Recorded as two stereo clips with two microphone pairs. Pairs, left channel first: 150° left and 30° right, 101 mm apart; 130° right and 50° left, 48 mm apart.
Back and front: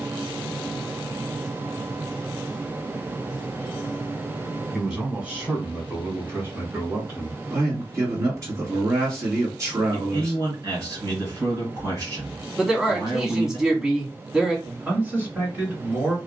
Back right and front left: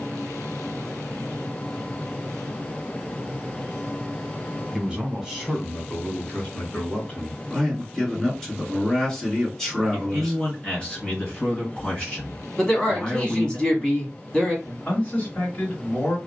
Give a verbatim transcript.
He was almost certain that the little dressmaker loved him. I am given up to the voracity of travelers. If anyone asks me the further question... But there are occasions, dear B. There are... Unsuspected, more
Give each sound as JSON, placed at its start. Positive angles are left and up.
{"t": 4.7, "sound": "a man speaking", "azimuth_deg": 35, "distance_m": 1.2}
{"t": 7.5, "sound": "a man speaking", "azimuth_deg": -55, "distance_m": 1.8}
{"t": 9.9, "sound": "a man speaking", "azimuth_deg": -70, "distance_m": 2.0}
{"t": 12.6, "sound": "a man speaking", "azimuth_deg": -105, "distance_m": 1.0}
{"t": 14.7, "sound": "a man speaking", "azimuth_deg": -90, "distance_m": 2.0}